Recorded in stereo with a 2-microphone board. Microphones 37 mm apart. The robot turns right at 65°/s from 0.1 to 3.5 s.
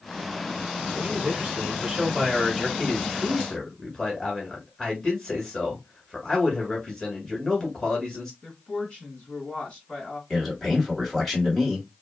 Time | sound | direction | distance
0.9 | a man speaking | 100° right | 1.1 m
2.8 | a man speaking | 25° left (ahead or behind) | 1.7 m
8.4 | a woman speaking | 30° left (ahead or behind) | 2.5 m
10.3 | a man speaking | 10° left (ahead or behind) | 1.9 m